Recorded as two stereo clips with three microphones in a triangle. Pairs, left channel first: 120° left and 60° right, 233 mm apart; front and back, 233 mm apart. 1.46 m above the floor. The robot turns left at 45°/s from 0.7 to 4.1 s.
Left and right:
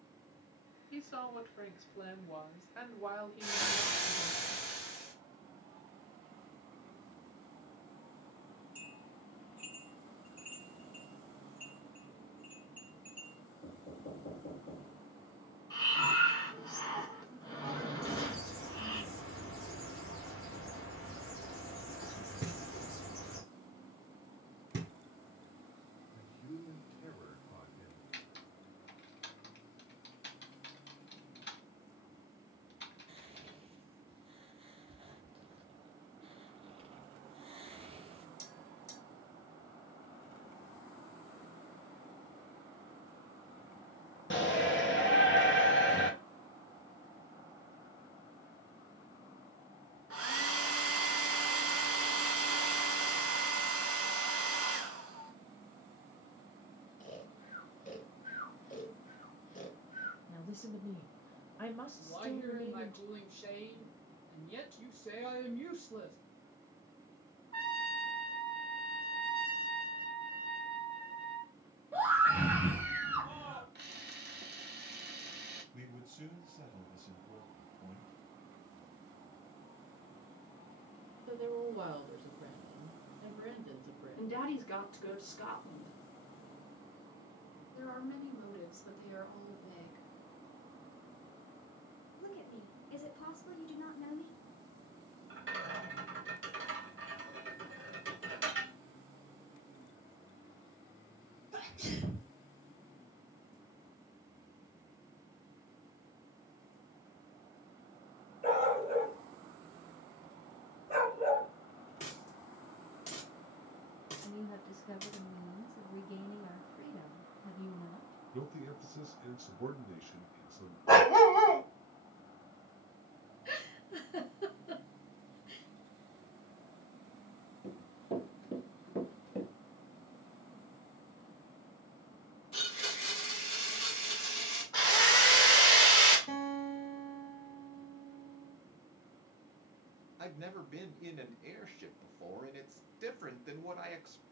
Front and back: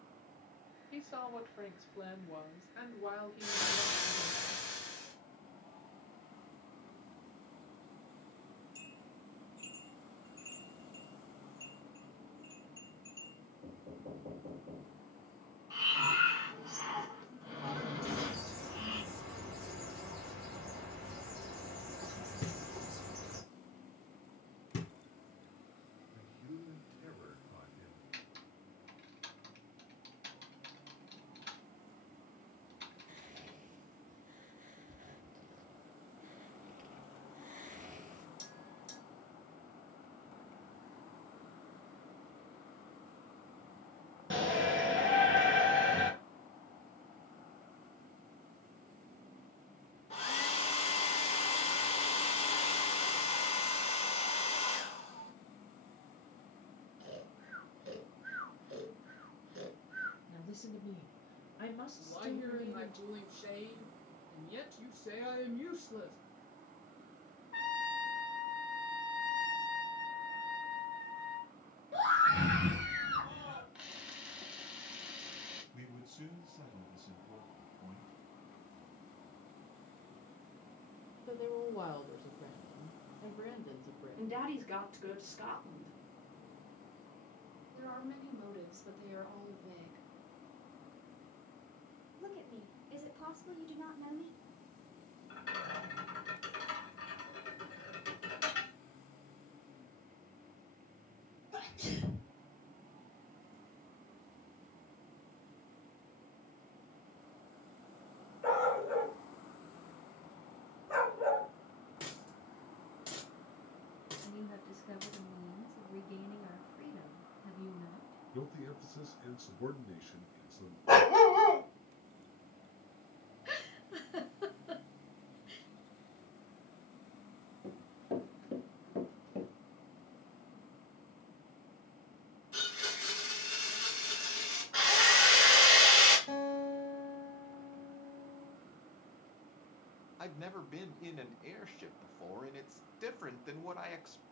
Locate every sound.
0.9 s a woman speaking: 120° left, 0.8 m; by 4.4 s 25° right, 0.8 m
3.4 s frying: 145° right, 1.4 m; by 5.1 s 175° right, 1.4 m
8.8 s a bell: 145° right, 1.0 m
13.6 s knocking: 150° left, 0.7 m
15.7 s breathing: 150° left, 0.7 m
18.0 s a bird: 140° left, 1.0 m
22.4 s knocking: 15° right, 0.7 m
26.1 s a man speaking: 175° right, 1.1 m
28.1 s typing on a keyboard: 150° left, 0.6 m
33.1 s whispering: 120° right, 0.5 m
38.4 s a bell: 170° right, 1.8 m
44.3 s a shout: 150° left, 0.6 m
50.1 s a hair dryer: 65° right, 0.6 m
57.0 s snoring: 170° left, 0.5 m
60.3 s a woman speaking: 40° left, 0.6 m
62.0 s a woman speaking: 165° right, 1.3 m
67.5 s a trumpet: straight behind, 1.2 m
71.9 s a scream: 140° right, 0.8 m
73.8 s a camera shutter: 95° right, 0.6 m
75.7 s a man speaking: 110° right, 1.4 m
81.3 s a woman speaking: 75° right, 0.7 m
84.2 s a woman speaking: 125° left, 0.9 m
87.7 s a woman speaking: 140° left, 1.0 m
92.2 s a woman speaking: 115° left, 0.9 m
95.3 s a rattle: 25° right, 0.8 m
101.5 s a sneeze: 115° right, 1.4 m
108.4 s a dog barking: 105° right, 1.7 m
112.0 s a dropped coin: 135° left, 1.1 m
114.2 s a woman speaking: 50° left, 0.7 m
118.3 s a man speaking: straight ahead, 0.9 m
120.9 s a dog barking: 60° left, 1.1 m
123.5 s a giggle: 90° left, 0.7 m
127.6 s running footsteps: 105° left, 1.6 m; by 129.5 s 25° left, 1.5 m
132.5 s a blender: 175° right, 1.5 m
134.7 s a drill: 170° right, 1.2 m
136.3 s a guitar: 170° left, 1.6 m
140.2 s a man speaking: 90° right, 0.6 m